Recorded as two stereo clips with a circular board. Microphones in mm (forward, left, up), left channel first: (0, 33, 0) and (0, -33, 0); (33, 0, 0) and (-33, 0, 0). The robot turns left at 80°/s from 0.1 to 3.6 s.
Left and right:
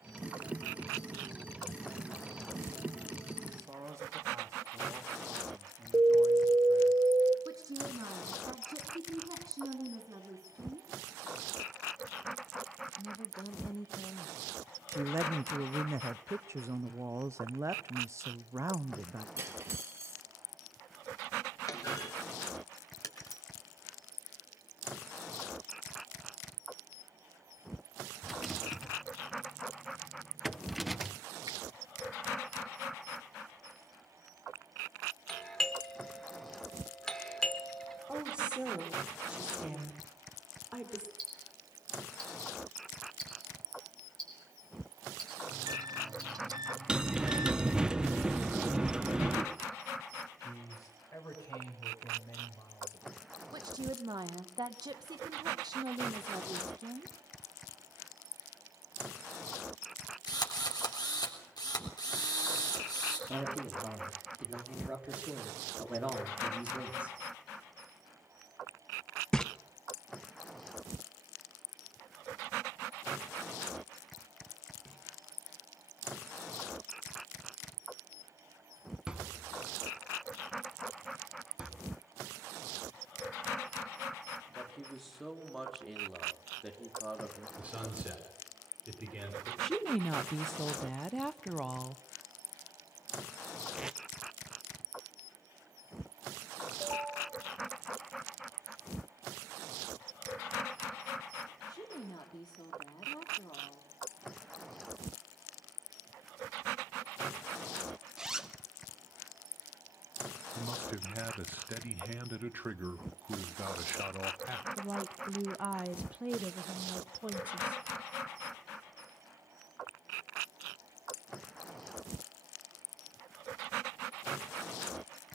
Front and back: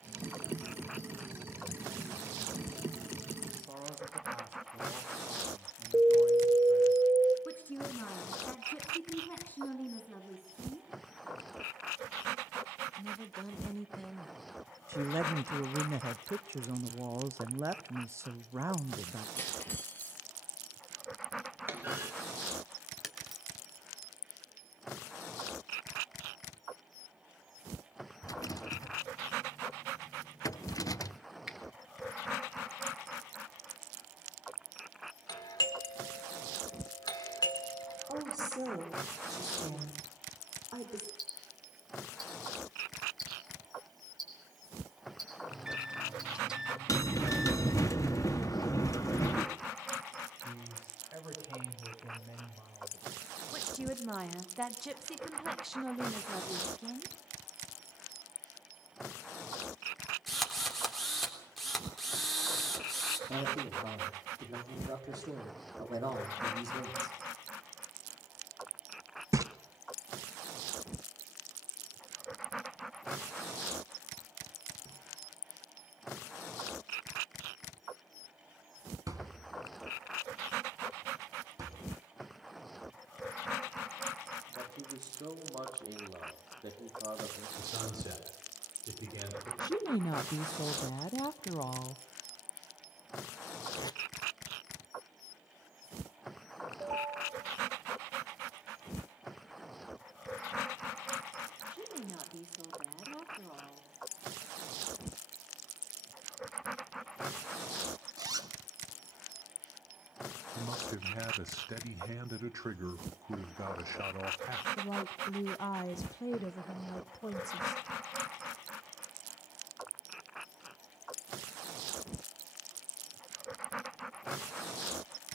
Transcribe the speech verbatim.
Follows the past. Which do you admire? That gypsy complexion or Luna's lovely skin? Never done anything. She led me to a room that had pictures on the walls and left me surrounded by them. Oh, so, I was... Which do you admire? That gypsy complexion or Luna's lovely skin? Anything is fine. Did not interrupt her story, but went on with these words. So much in love that he thought of the sunset. It began to... She may not be so bad after all. She may not be so bad after all. Must have had a steady hand at a trigger who has got a shot off hat. The light blue eyes played over him like pointers.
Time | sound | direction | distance
3.5 | a man speaking | 120° right | 2 m
5.9 | an alarm | 130° right | 1.2 m
7.5 | a woman speaking | 70° right | 3.5 m
13.0 | a woman speaking | 80° left | 1.4 m
14.9 | a woman speaking | 135° right | 0.8 m
19.4 | cutlery clinking | 55° right | 1.2 m
21.7 | a clunk | 120° left | 1.7 m
23.0 | breaking glass | 90° left | 2 m
28.2 | a rattle | straight ahead | 0.6 m
31.5 | a finger snap | 100° right | 1.9 m
35.3 | a doorbell | 10° left | 1.9 m
38.1 | a woman speaking | 165° right | 4 m
41.2 | ticking | 170° left | 5 m
45.5 | a microwave | 105° right | 0.8 m
46.9 | a bell | 15° right | 1.3 m
50.4 | a man speaking | 125° left | 6 m
53.5 | a woman speaking | 95° right | 1.8 m
60.3 | a drill | 85° left | 3.5 m
63.3 | a man speaking | 165° right | 3.5 m
69.3 | a splash | 165° left | 0.7 m
74.8 | a splash | straight behind | 7.5 m
79.1 | a thud | 165° right | 2.5 m
84.5 | a man speaking | straight behind | 3 m
87.6 | a man speaking | 160° right | 5 m
89.6 | a woman speaking | 5° left | 0.7 m
93.7 | tape being pulled | 10° right | 0.6 m
96.8 | a ringtone | 160° right | 1.5 m
101.7 | a woman speaking | 105° left | 3.5 m
108.2 | a zipper | 170° right | 0.9 m
110.5 | a man speaking | 150° right | 1.1 m
114.8 | a woman speaking | 25° right | 0.7 m